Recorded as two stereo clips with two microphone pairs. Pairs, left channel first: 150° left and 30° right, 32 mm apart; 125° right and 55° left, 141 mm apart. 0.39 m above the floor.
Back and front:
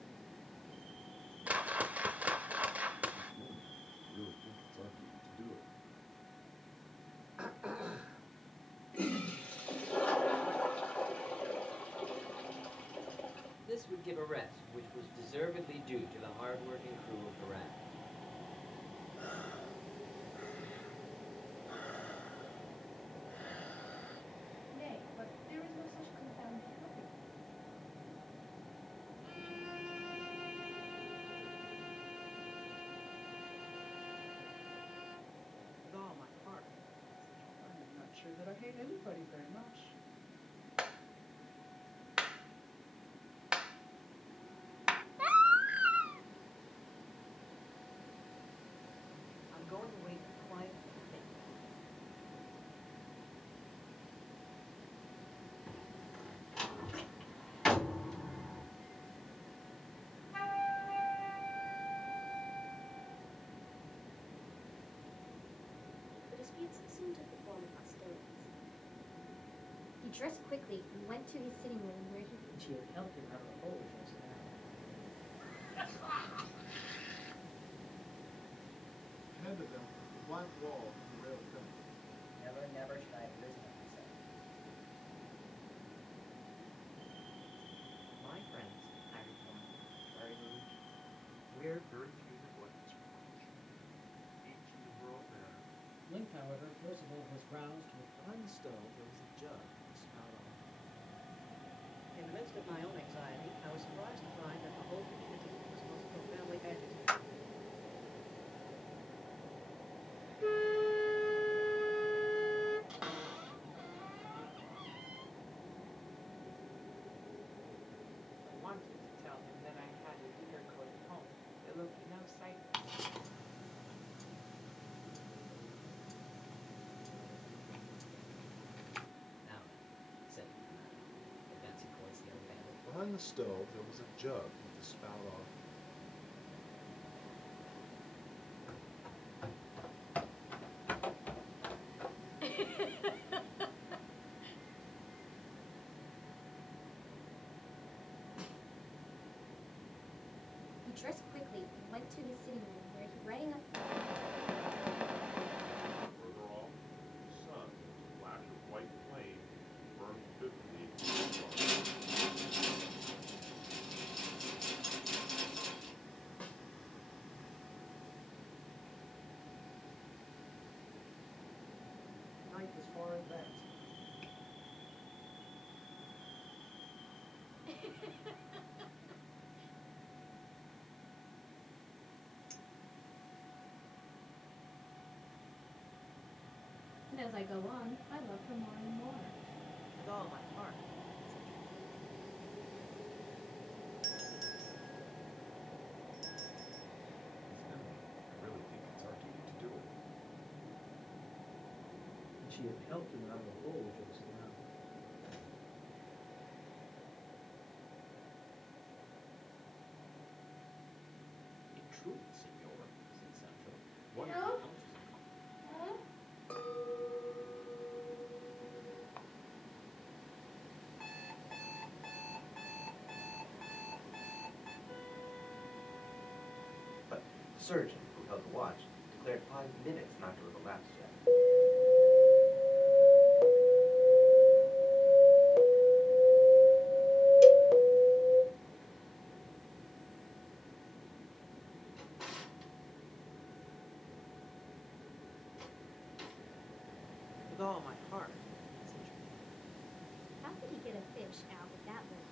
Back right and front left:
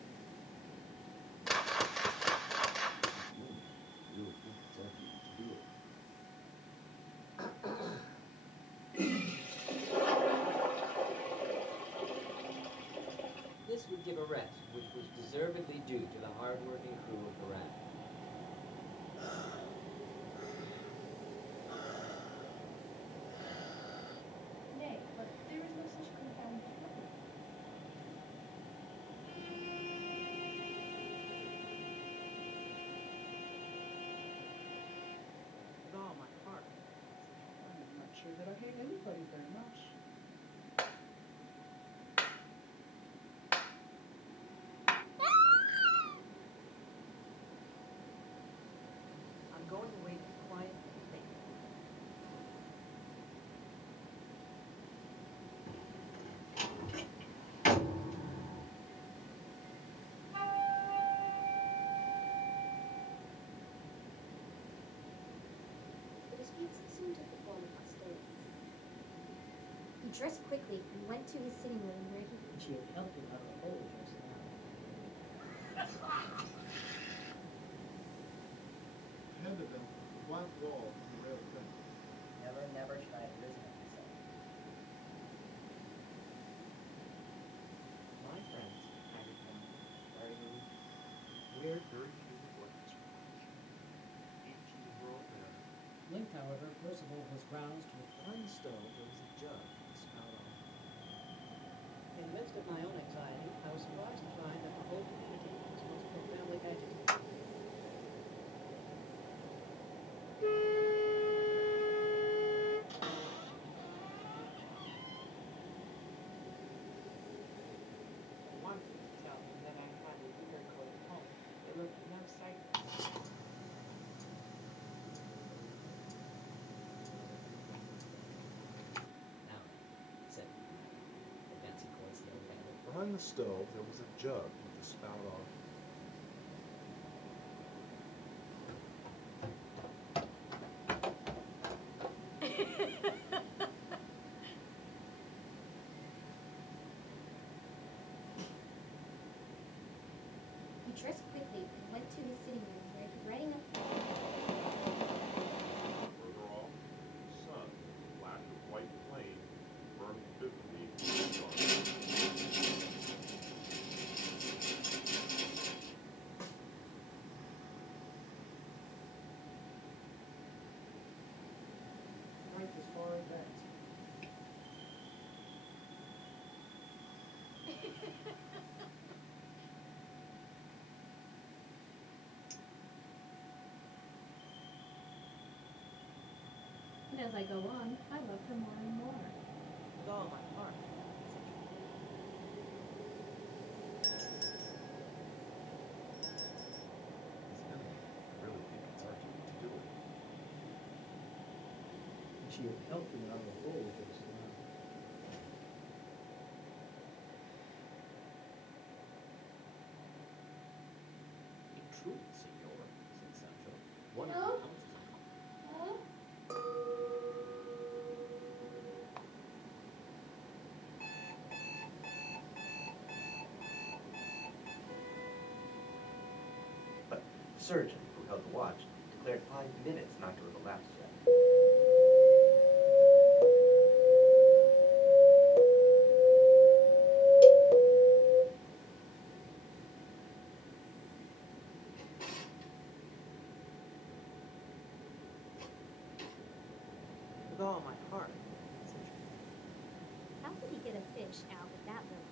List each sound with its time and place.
1.5 s a whoosh: 35° right, 0.7 m
3.1 s a man speaking: 150° right, 2.5 m
7.4 s throat clearing: 75° right, 1.0 m
8.9 s a toilet flushing: 160° left, 1.8 m
13.7 s a man speaking: 150° right, 1.3 m
19.2 s a gasp: 175° left, 1.1 m
24.7 s a woman speaking: 165° left, 2.0 m
29.2 s a violin: 100° right, 0.8 m
35.9 s a woman speaking: 10° right, 0.9 m
37.6 s a woman speaking: 105° right, 2 m
40.8 s a clap: 60° right, 0.9 m
45.2 s a baby crying: 5° left, 0.6 m
49.5 s a man speaking: 120° left, 1.2 m
55.7 s a door slam: 145° right, 2.5 m
60.3 s a flute: 85° left, 1.0 m
66.3 s a woman speaking: 20° left, 1.0 m
70.0 s a woman speaking: 170° left, 1.1 m
72.5 s a man speaking: 115° right, 2 m
75.4 s a cough: 165° left, 2.0 m
79.3 s a man speaking: 145° right, 3 m
82.4 s a man speaking: 130° left, 2.0 m
88.2 s a man speaking: 135° right, 1.6 m
91.9 s a man speaking: 170° right, 3 m
96.1 s a man speaking: 35° right, 1.6 m
98.2 s a man speaking: 95° right, 0.8 m
102.2 s a man speaking: 30° left, 1.0 m
107.1 s a clap: 175° left, 2 m
110.4 s a flute: 130° right, 3 m
112.9 s a cupboard door: 100° right, 2 m
118.5 s a woman speaking: 105° right, 2 m
122.7 s ticking: 135° right, 1.0 m
129.4 s a man speaking: 155° right, 2 m
132.9 s a man speaking: 175° left, 0.9 m
138.7 s running footsteps: 150° right, 1.5 m; by 142.2 s 105° left, 0.9 m
142.4 s a giggle: 160° left, 0.6 m
148.4 s a snare drum: 95° right, 1.5 m
150.8 s a woman speaking: 130° right, 1.8 m
153.7 s a pop: 85° right, 1.1 m
156.2 s a man speaking: 60° right, 1.3 m
161.0 s a rattle: 130° right, 2.5 m
166.4 s a snare drum: 165° left, 0.9 m
172.5 s a man speaking: 130° right, 2.5 m
174.2 s tapping: 130° right, 3.5 m
177.7 s a giggle: 5° right, 1.3 m
182.5 s a clink: 145° right, 1.7 m
187.1 s a woman speaking: 95° right, 2.5 m
190.0 s a woman speaking: 80° left, 1.2 m
194.0 s a doorbell: 105° right, 1.7 m
197.5 s a man speaking: 55° right, 1.9 m
202.4 s a man speaking: straight behind, 1.9 m
205.2 s a whoosh: 125° right, 3 m
211.8 s a man speaking: 15° left, 0.8 m
214.2 s a child speaking: 90° left, 0.5 m
216.5 s a clink: 115° left, 0.7 m
219.2 s a camera shutter: 150° left, 0.7 m
221.0 s an alarm clock: 140° right, 1.7 m
224.9 s a flute: 135° left, 1.7 m
227.1 s a man speaking: 160° left, 2 m
231.3 s an alarm: 120° right, 1.1 m
237.4 s a cowbell: 95° right, 0.6 m
242.0 s a drawer: 125° right, 2.5 m
247.5 s a woman speaking: 145° right, 0.8 m
250.4 s a woman speaking: 40° right, 0.9 m